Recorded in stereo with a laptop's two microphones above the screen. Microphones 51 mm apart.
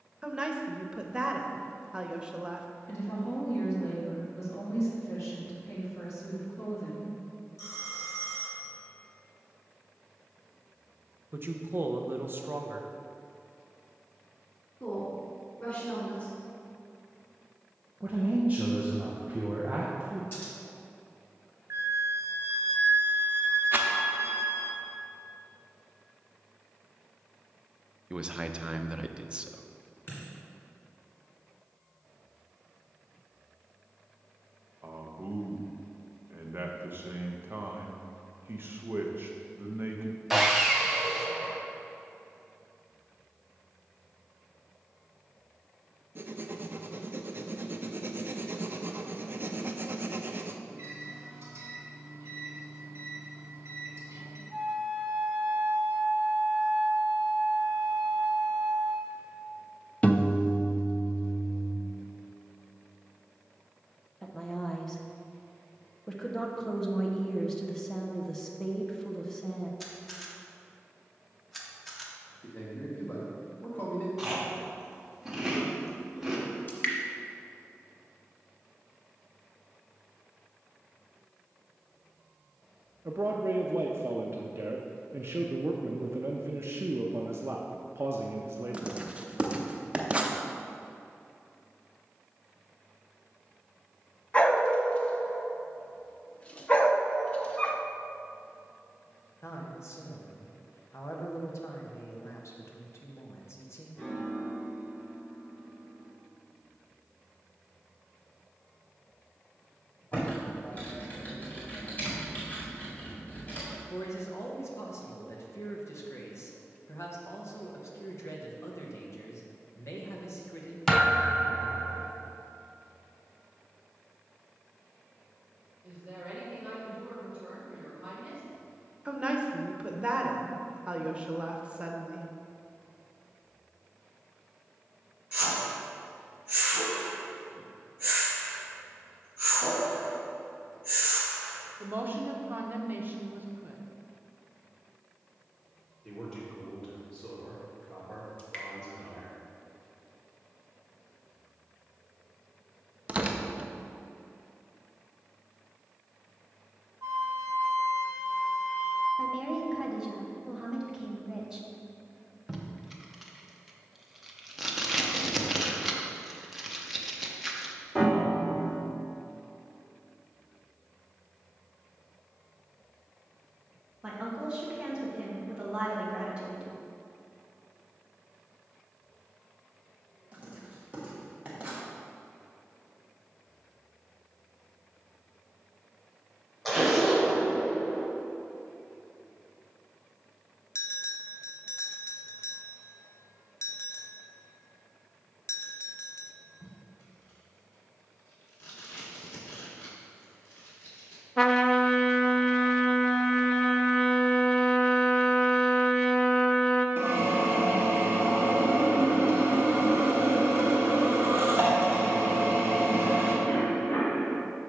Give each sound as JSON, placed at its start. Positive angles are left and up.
{"t": 0.2, "sound": "a woman speaking", "side_deg": -15, "distance_m": 0.8}
{"t": 2.9, "sound": "a woman speaking", "side_deg": 70, "distance_m": 2.5}
{"t": 7.6, "sound": "a phone ringing", "side_deg": 80, "distance_m": 1.7}
{"t": 11.3, "sound": "a man speaking", "side_deg": -50, "distance_m": 0.6}
{"t": 14.8, "sound": "a woman speaking", "side_deg": 35, "distance_m": 2.5}
{"t": 18.0, "sound": "a man speaking", "side_deg": -35, "distance_m": 0.6}
{"t": 20.3, "sound": "scissors", "side_deg": 50, "distance_m": 1.9}
{"t": 21.7, "sound": "a flute", "side_deg": -70, "distance_m": 0.7}
{"t": 23.7, "sound": "a rattle", "side_deg": -40, "distance_m": 0.8}
{"t": 28.1, "sound": "a man speaking", "side_deg": -20, "distance_m": 0.5}
{"t": 30.1, "sound": "a dropped coin", "side_deg": 50, "distance_m": 2.0}
{"t": 34.8, "sound": "a man speaking", "side_deg": -50, "distance_m": 0.7}
{"t": 40.3, "sound": "sawing", "side_deg": -5, "distance_m": 0.8}
{"t": 46.1, "sound": "writing", "side_deg": -45, "distance_m": 0.5}
{"t": 50.6, "sound": "a microwave", "side_deg": -70, "distance_m": 1.6}
{"t": 54.5, "sound": "a flute", "side_deg": 10, "distance_m": 1.6}
{"t": 60.0, "sound": "a piano", "side_deg": 25, "distance_m": 0.6}
{"t": 64.2, "sound": "a woman speaking", "side_deg": 5, "distance_m": 0.7}
{"t": 69.8, "sound": "a camera shutter", "side_deg": 0, "distance_m": 0.9}
{"t": 72.4, "sound": "a man speaking", "side_deg": 35, "distance_m": 1.2}
{"t": 74.2, "sound": "chewing", "side_deg": -10, "distance_m": 1.0}
{"t": 76.7, "sound": "dripping", "side_deg": 40, "distance_m": 1.2}
{"t": 83.0, "sound": "a man speaking", "side_deg": -55, "distance_m": 0.6}
{"t": 88.7, "sound": "writing", "side_deg": -25, "distance_m": 0.7}
{"t": 94.3, "sound": "a dog barking", "side_deg": 25, "distance_m": 0.5}
{"t": 99.4, "sound": "a man speaking", "side_deg": 65, "distance_m": 1.0}
{"t": 104.0, "sound": "a piano", "side_deg": 25, "distance_m": 1.8}
{"t": 110.1, "sound": "typing on a keyboard", "side_deg": 35, "distance_m": 1.9}
{"t": 113.9, "sound": "a man speaking", "side_deg": 65, "distance_m": 1.2}
{"t": 120.9, "sound": "a thud", "side_deg": 10, "distance_m": 1.2}
{"t": 125.8, "sound": "a woman speaking", "side_deg": -25, "distance_m": 1.9}
{"t": 129.1, "sound": "a woman speaking", "side_deg": -20, "distance_m": 0.9}
{"t": 135.3, "sound": "a whoosh", "side_deg": -25, "distance_m": 2.0}
{"t": 141.8, "sound": "a woman speaking", "side_deg": -40, "distance_m": 0.8}
{"t": 146.0, "sound": "a man speaking", "side_deg": 10, "distance_m": 1.9}
{"t": 148.4, "sound": "dripping", "side_deg": 25, "distance_m": 0.8}
{"t": 153.1, "sound": "tearing paper", "side_deg": -25, "distance_m": 0.6}
{"t": 157.0, "sound": "a flute", "side_deg": -75, "distance_m": 0.8}
{"t": 159.2, "sound": "a woman speaking", "side_deg": -15, "distance_m": 0.9}
{"t": 162.5, "sound": "tape being pulled", "side_deg": -5, "distance_m": 0.6}
{"t": 167.9, "sound": "a piano", "side_deg": 0, "distance_m": 2.0}
{"t": 174.0, "sound": "a woman speaking", "side_deg": -20, "distance_m": 1.3}
{"t": 180.3, "sound": "writing", "side_deg": -30, "distance_m": 1.3}
{"t": 186.7, "sound": "a zipper", "side_deg": 0, "distance_m": 1.1}
{"t": 190.8, "sound": "a bell", "side_deg": 65, "distance_m": 0.5}
{"t": 196.6, "sound": "tape being pulled", "side_deg": 65, "distance_m": 2.5}
{"t": 201.4, "sound": "a trumpet", "side_deg": 15, "distance_m": 0.6}
{"t": 207.0, "sound": "a drill", "side_deg": -55, "distance_m": 1.5}
{"t": 213.4, "sound": "a cough", "side_deg": 85, "distance_m": 2.5}